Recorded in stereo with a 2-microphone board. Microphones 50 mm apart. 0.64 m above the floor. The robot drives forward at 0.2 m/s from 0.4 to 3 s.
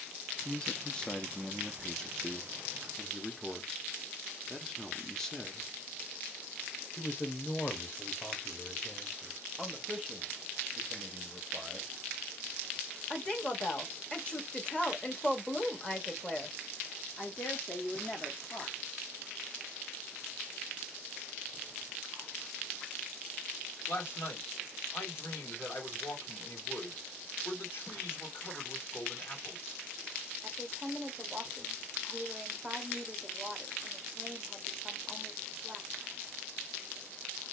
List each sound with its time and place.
0.5 s a man speaking: 20° left (ahead or behind), 0.5 m; by 5.7 s 10° left (ahead or behind), 0.8 m
6.9 s a man speaking: 40° left (ahead or behind), 1.0 m
9.6 s a man speaking: 10° right (ahead or behind), 1.0 m
13.1 s a woman speaking: 20° left (ahead or behind), 1.0 m
17.2 s a woman speaking: 30° left (ahead or behind), 0.9 m
23.9 s a man speaking: 65° left (ahead or behind), 2.0 m
30.4 s a woman speaking: 10° right (ahead or behind), 1.0 m